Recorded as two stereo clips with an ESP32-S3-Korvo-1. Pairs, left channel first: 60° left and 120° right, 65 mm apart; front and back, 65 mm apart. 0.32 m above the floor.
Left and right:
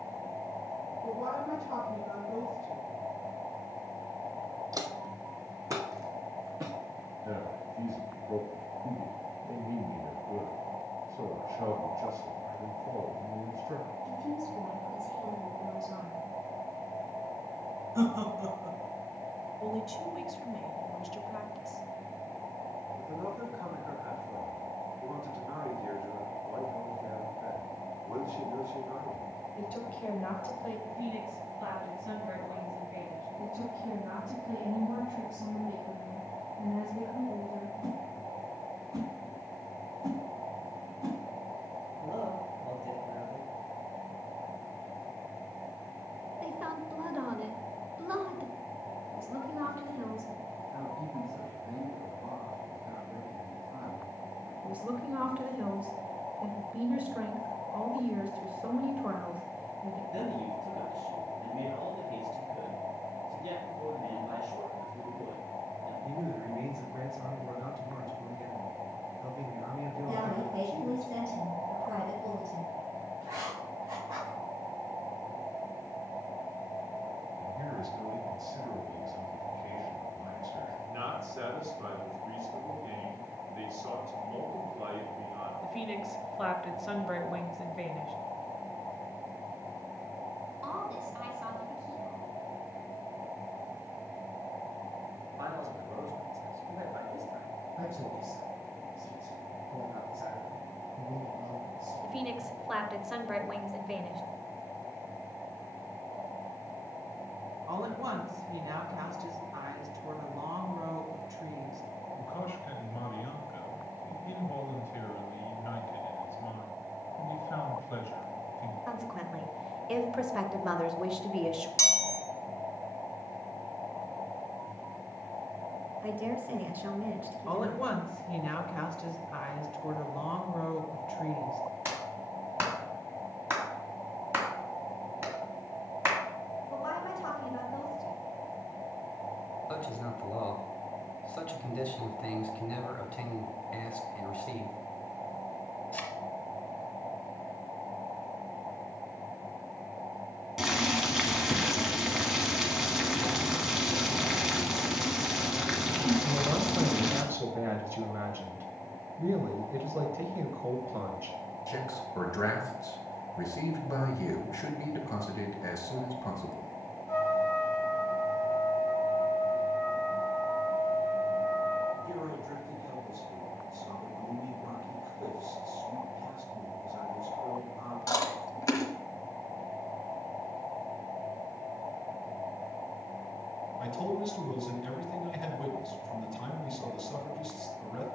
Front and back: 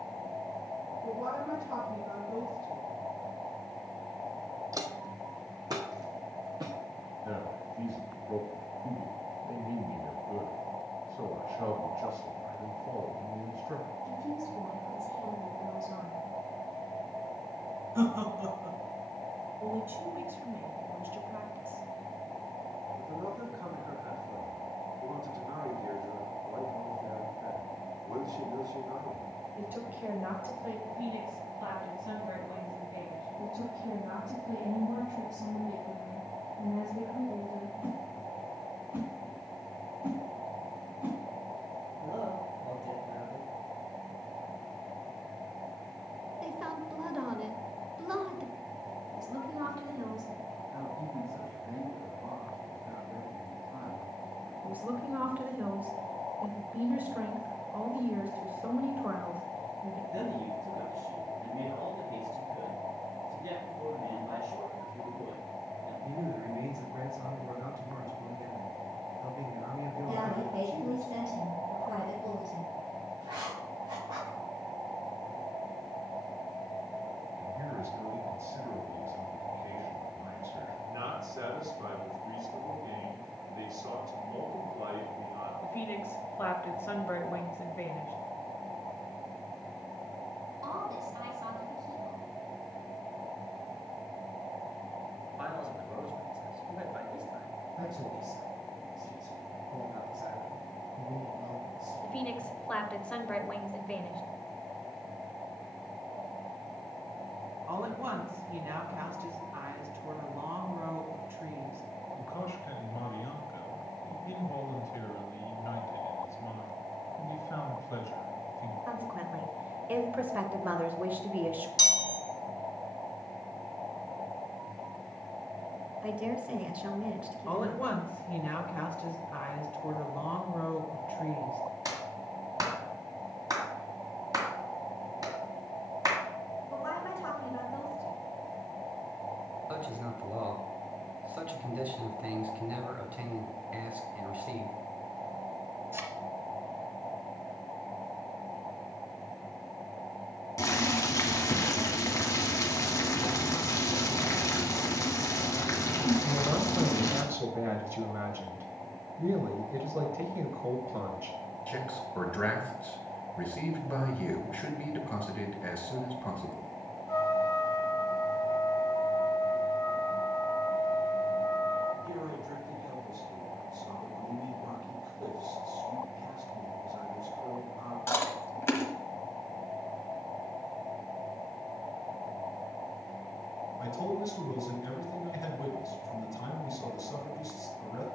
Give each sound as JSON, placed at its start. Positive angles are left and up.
{"t": 1.0, "sound": "a woman speaking", "azimuth_deg": -165, "distance_m": 5.5}
{"t": 4.7, "sound": "footsteps", "azimuth_deg": -145, "distance_m": 0.8}
{"t": 7.2, "sound": "a man speaking", "azimuth_deg": -140, "distance_m": 2.0}
{"t": 14.0, "sound": "a woman speaking", "azimuth_deg": -150, "distance_m": 4.5}
{"t": 17.9, "sound": "laughter", "azimuth_deg": -145, "distance_m": 1.6}
{"t": 19.6, "sound": "a woman speaking", "azimuth_deg": 150, "distance_m": 1.1}
{"t": 22.9, "sound": "a man speaking", "azimuth_deg": -170, "distance_m": 3.0}
{"t": 29.6, "sound": "a woman speaking", "azimuth_deg": 130, "distance_m": 1.5}
{"t": 30.9, "sound": "a woman speaking", "azimuth_deg": -165, "distance_m": 5.5}
{"t": 33.4, "sound": "a woman speaking", "azimuth_deg": -155, "distance_m": 4.0}
{"t": 37.8, "sound": "a whoosh", "azimuth_deg": -120, "distance_m": 3.0}
{"t": 42.0, "sound": "a man speaking", "azimuth_deg": -165, "distance_m": 4.5}
{"t": 46.4, "sound": "a woman speaking", "azimuth_deg": -120, "distance_m": 0.9}
{"t": 49.1, "sound": "a woman speaking", "azimuth_deg": -165, "distance_m": 3.5}
{"t": 50.7, "sound": "a man speaking", "azimuth_deg": -135, "distance_m": 3.0}
{"t": 54.6, "sound": "a woman speaking", "azimuth_deg": -155, "distance_m": 0.9}
{"t": 60.1, "sound": "a man speaking", "azimuth_deg": -140, "distance_m": 4.5}
{"t": 66.0, "sound": "a man speaking", "azimuth_deg": -155, "distance_m": 4.5}
{"t": 70.1, "sound": "a woman speaking", "azimuth_deg": -170, "distance_m": 4.0}
{"t": 73.2, "sound": "writing", "azimuth_deg": -165, "distance_m": 4.5}
{"t": 77.4, "sound": "a man speaking", "azimuth_deg": -135, "distance_m": 3.5}
{"t": 80.9, "sound": "a man speaking", "azimuth_deg": -165, "distance_m": 3.0}
{"t": 85.6, "sound": "a woman speaking", "azimuth_deg": -35, "distance_m": 1.3}
{"t": 90.6, "sound": "a woman speaking", "azimuth_deg": -175, "distance_m": 2.5}
{"t": 95.4, "sound": "a man speaking", "azimuth_deg": -105, "distance_m": 1.7}
{"t": 97.8, "sound": "a man speaking", "azimuth_deg": -175, "distance_m": 3.5}
{"t": 102.0, "sound": "a woman speaking", "azimuth_deg": -45, "distance_m": 0.9}
{"t": 107.7, "sound": "a woman speaking", "azimuth_deg": -130, "distance_m": 1.9}
{"t": 112.2, "sound": "a man speaking", "azimuth_deg": 20, "distance_m": 1.5}
{"t": 118.9, "sound": "a woman speaking", "azimuth_deg": 175, "distance_m": 1.0}
{"t": 121.8, "sound": "a chime", "azimuth_deg": 15, "distance_m": 1.4}
{"t": 126.0, "sound": "a woman speaking", "azimuth_deg": -130, "distance_m": 1.1}
{"t": 127.5, "sound": "a woman speaking", "azimuth_deg": 10, "distance_m": 1.0}
{"t": 131.8, "sound": "a clap", "azimuth_deg": -170, "distance_m": 2.0}
{"t": 136.7, "sound": "a woman speaking", "azimuth_deg": 55, "distance_m": 2.0}
{"t": 139.7, "sound": "a man speaking", "azimuth_deg": 125, "distance_m": 1.3}
{"t": 145.9, "sound": "a thud", "azimuth_deg": 130, "distance_m": 1.3}
{"t": 150.6, "sound": "boiling", "azimuth_deg": -35, "distance_m": 1.3}
{"t": 156.2, "sound": "a man speaking", "azimuth_deg": -150, "distance_m": 1.4}
{"t": 161.7, "sound": "a man speaking", "azimuth_deg": 60, "distance_m": 1.8}
{"t": 167.1, "sound": "a trumpet", "azimuth_deg": 25, "distance_m": 1.6}
{"t": 172.0, "sound": "a man speaking", "azimuth_deg": -160, "distance_m": 3.5}
{"t": 178.1, "sound": "chewing", "azimuth_deg": 45, "distance_m": 1.2}
{"t": 183.8, "sound": "a man speaking", "azimuth_deg": -15, "distance_m": 2.5}